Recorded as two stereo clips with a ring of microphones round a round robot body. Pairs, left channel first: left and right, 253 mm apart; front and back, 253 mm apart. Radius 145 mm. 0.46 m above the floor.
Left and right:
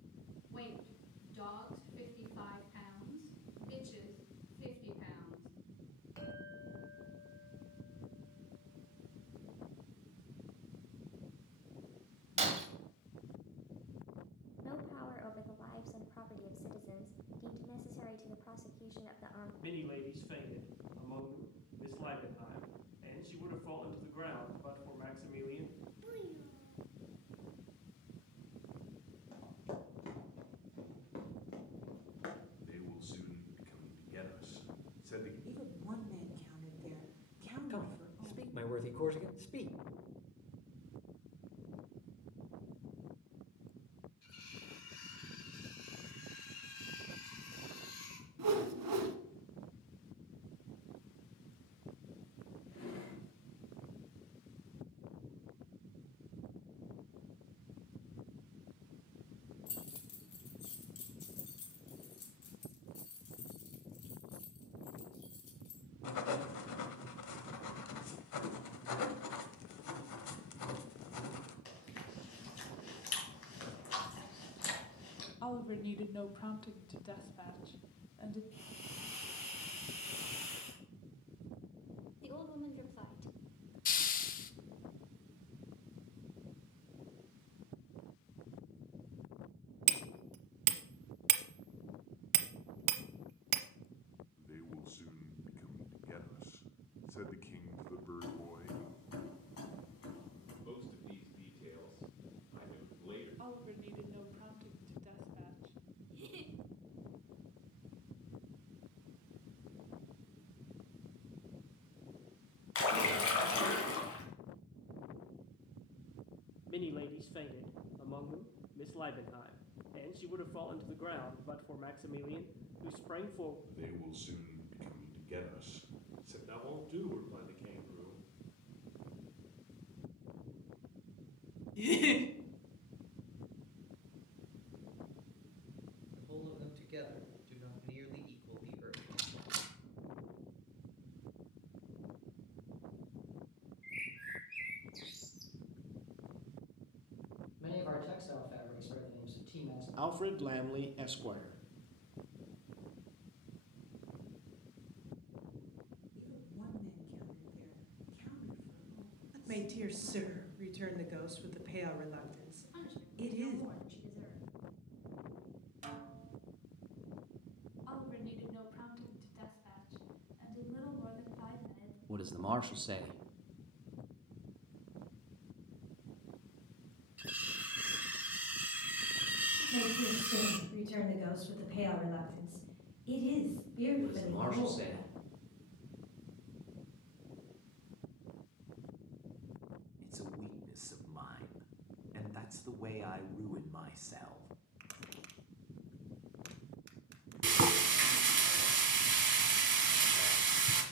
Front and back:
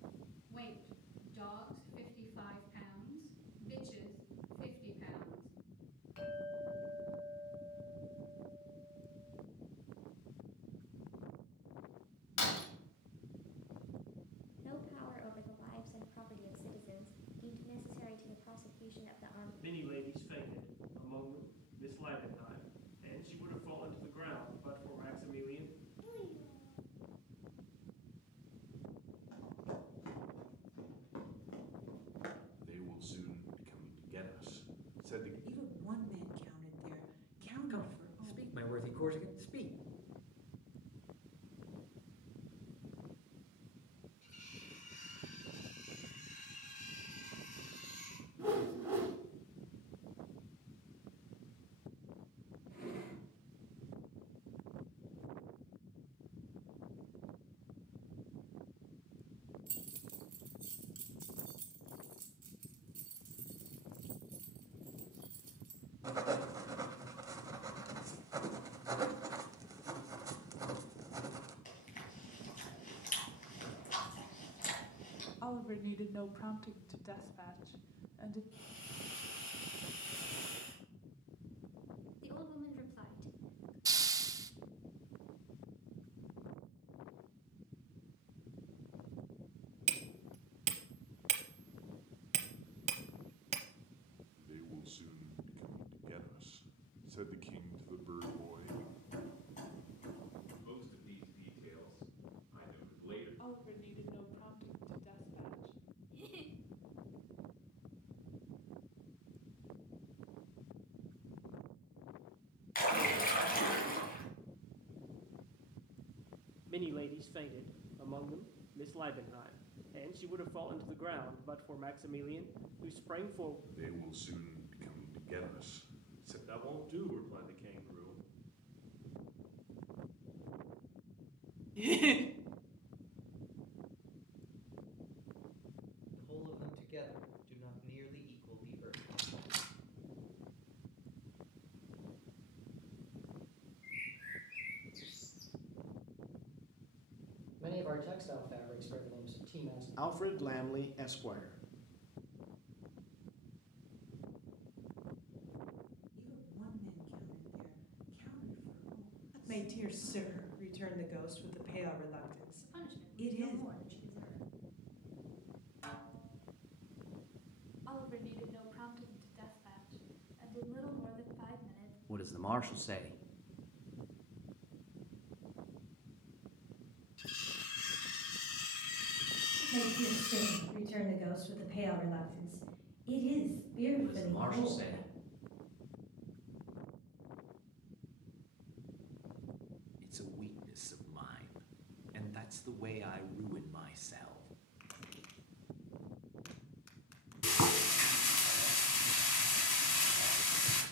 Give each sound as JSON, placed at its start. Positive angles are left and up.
{"t": 0.5, "sound": "a woman speaking", "azimuth_deg": 50, "distance_m": 3.5}
{"t": 6.2, "sound": "a clink", "azimuth_deg": 10, "distance_m": 3.5}
{"t": 12.4, "sound": "breaking glass", "azimuth_deg": -25, "distance_m": 1.9}
{"t": 14.6, "sound": "a woman speaking", "azimuth_deg": 25, "distance_m": 0.9}
{"t": 19.6, "sound": "a man speaking", "azimuth_deg": 15, "distance_m": 3.5}
{"t": 26.0, "sound": "a child speaking", "azimuth_deg": -60, "distance_m": 1.1}
{"t": 29.3, "sound": "running footsteps", "azimuth_deg": 20, "distance_m": 4.5}
{"t": 32.6, "sound": "a man speaking", "azimuth_deg": 120, "distance_m": 1.7}
{"t": 35.5, "sound": "a woman speaking", "azimuth_deg": -165, "distance_m": 1.5}
{"t": 37.7, "sound": "a man speaking", "azimuth_deg": 30, "distance_m": 1.4}
{"t": 44.2, "sound": "cutlery clinking", "azimuth_deg": 60, "distance_m": 2.0}
{"t": 48.4, "sound": "a whoosh", "azimuth_deg": -100, "distance_m": 1.0}
{"t": 52.7, "sound": "a drawer", "azimuth_deg": 55, "distance_m": 4.0}
{"t": 59.7, "sound": "keys jangling", "azimuth_deg": 125, "distance_m": 2.0}
{"t": 66.0, "sound": "writing", "azimuth_deg": 105, "distance_m": 1.0}
{"t": 71.7, "sound": "chewing", "azimuth_deg": 60, "distance_m": 2.5}
{"t": 75.4, "sound": "a woman speaking", "azimuth_deg": 55, "distance_m": 1.1}
{"t": 78.5, "sound": "a hiss", "azimuth_deg": 25, "distance_m": 4.5}
{"t": 82.2, "sound": "a woman speaking", "azimuth_deg": 25, "distance_m": 1.7}
{"t": 83.8, "sound": "a hiss", "azimuth_deg": 110, "distance_m": 0.7}
{"t": 89.9, "sound": "hammering", "azimuth_deg": -110, "distance_m": 0.7}
{"t": 94.4, "sound": "a man speaking", "azimuth_deg": 155, "distance_m": 0.7}
{"t": 98.2, "sound": "keys jangling", "azimuth_deg": 60, "distance_m": 3.5}
{"t": 100.6, "sound": "a man speaking", "azimuth_deg": 20, "distance_m": 5.5}
{"t": 103.4, "sound": "a woman speaking", "azimuth_deg": -45, "distance_m": 1.0}
{"t": 106.1, "sound": "a giggle", "azimuth_deg": -95, "distance_m": 1.2}
{"t": 112.8, "sound": "a splash", "azimuth_deg": 55, "distance_m": 2.5}
{"t": 116.7, "sound": "a man speaking", "azimuth_deg": 130, "distance_m": 0.7}
{"t": 123.7, "sound": "a man speaking", "azimuth_deg": -150, "distance_m": 1.6}
{"t": 126.5, "sound": "a man speaking", "azimuth_deg": -140, "distance_m": 1.3}
{"t": 131.8, "sound": "a giggle", "azimuth_deg": 95, "distance_m": 1.2}
{"t": 136.1, "sound": "a man speaking", "azimuth_deg": -55, "distance_m": 1.9}
{"t": 138.9, "sound": "a rattle", "azimuth_deg": -110, "distance_m": 1.9}
{"t": 143.8, "sound": "a bird", "azimuth_deg": 0, "distance_m": 2.0}
{"t": 147.6, "sound": "a man speaking", "azimuth_deg": 110, "distance_m": 2.0}
{"t": 150.0, "sound": "a man speaking", "azimuth_deg": -55, "distance_m": 1.0}
{"t": 156.2, "sound": "a woman speaking", "azimuth_deg": 40, "distance_m": 6.0}
{"t": 159.3, "sound": "a woman speaking", "azimuth_deg": -50, "distance_m": 1.5}
{"t": 162.6, "sound": "a woman speaking", "azimuth_deg": 80, "distance_m": 4.5}
{"t": 165.8, "sound": "a snare drum", "azimuth_deg": -70, "distance_m": 1.5}
{"t": 167.9, "sound": "a woman speaking", "azimuth_deg": 95, "distance_m": 4.0}
{"t": 172.1, "sound": "a man speaking", "azimuth_deg": -65, "distance_m": 0.7}
{"t": 177.2, "sound": "cutlery clinking", "azimuth_deg": -5, "distance_m": 1.2}
{"t": 179.6, "sound": "a woman speaking", "azimuth_deg": 55, "distance_m": 3.0}
{"t": 184.0, "sound": "a man speaking", "azimuth_deg": 45, "distance_m": 5.5}
{"t": 190.0, "sound": "a man speaking", "azimuth_deg": -165, "distance_m": 1.1}
{"t": 194.8, "sound": "tapping", "azimuth_deg": -40, "distance_m": 1.1}
{"t": 197.4, "sound": "frying", "azimuth_deg": -45, "distance_m": 1.9}